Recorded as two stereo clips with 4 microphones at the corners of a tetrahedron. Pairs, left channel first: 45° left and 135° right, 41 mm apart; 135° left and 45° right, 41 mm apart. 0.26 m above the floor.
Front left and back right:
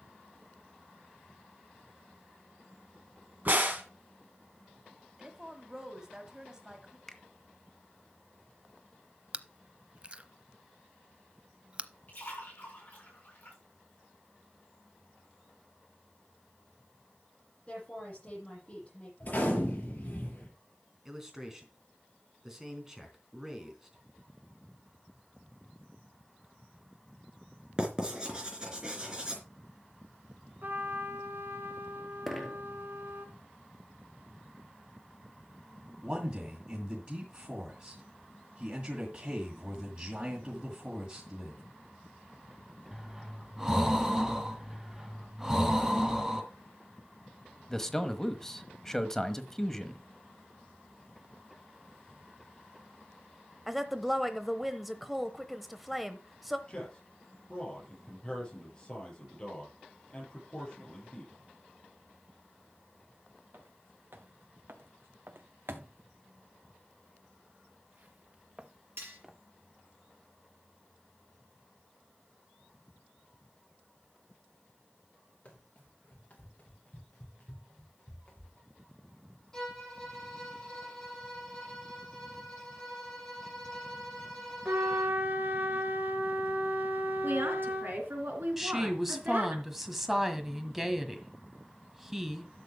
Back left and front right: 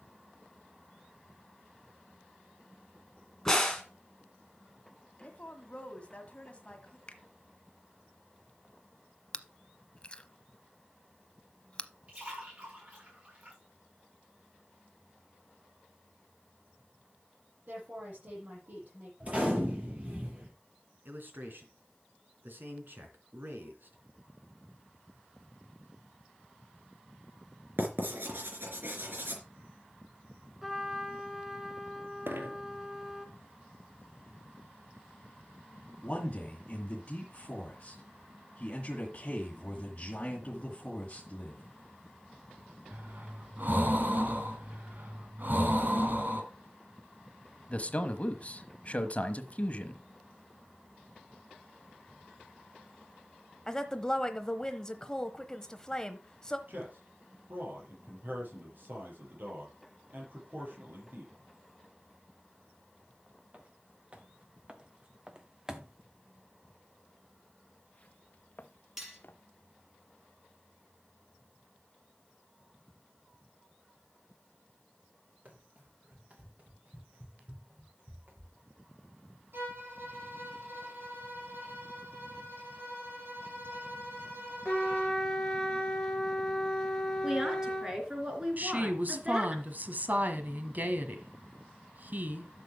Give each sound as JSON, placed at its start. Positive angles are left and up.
{"t": 3.5, "sound": "a crack", "azimuth_deg": -150, "distance_m": 2.5}
{"t": 5.2, "sound": "a woman speaking", "azimuth_deg": 165, "distance_m": 1.9}
{"t": 7.1, "sound": "a finger snap", "azimuth_deg": 120, "distance_m": 1.3}
{"t": 9.3, "sound": "chewing", "azimuth_deg": -175, "distance_m": 0.6}
{"t": 12.1, "sound": "a splash", "azimuth_deg": 0, "distance_m": 7.0}
{"t": 17.7, "sound": "a woman speaking", "azimuth_deg": -15, "distance_m": 8.0}
{"t": 19.2, "sound": "a gunshot", "azimuth_deg": 0, "distance_m": 5.5}
{"t": 21.1, "sound": "a man speaking", "azimuth_deg": -55, "distance_m": 3.5}
{"t": 27.8, "sound": "writing", "azimuth_deg": -65, "distance_m": 3.5}
{"t": 30.6, "sound": "a trumpet", "azimuth_deg": -130, "distance_m": 1.4}
{"t": 32.3, "sound": "a dropped coin", "azimuth_deg": -45, "distance_m": 2.0}
{"t": 36.0, "sound": "a man speaking", "azimuth_deg": 180, "distance_m": 2.5}
{"t": 42.9, "sound": "breathing", "azimuth_deg": -60, "distance_m": 2.0}
{"t": 47.7, "sound": "a man speaking", "azimuth_deg": 125, "distance_m": 1.2}
{"t": 53.7, "sound": "a woman speaking", "azimuth_deg": 155, "distance_m": 0.9}
{"t": 56.7, "sound": "a man speaking", "azimuth_deg": -15, "distance_m": 6.0}
{"t": 63.5, "sound": "footsteps", "azimuth_deg": -105, "distance_m": 2.5}
{"t": 69.0, "sound": "cutlery clinking", "azimuth_deg": -130, "distance_m": 4.0}
{"t": 75.5, "sound": "running footsteps", "azimuth_deg": 0, "distance_m": 8.0}
{"t": 79.5, "sound": "a violin", "azimuth_deg": -30, "distance_m": 6.0}
{"t": 84.7, "sound": "a trumpet", "azimuth_deg": -155, "distance_m": 1.8}
{"t": 87.2, "sound": "a woman speaking", "azimuth_deg": -120, "distance_m": 3.5}
{"t": 88.6, "sound": "a woman speaking", "azimuth_deg": -55, "distance_m": 1.7}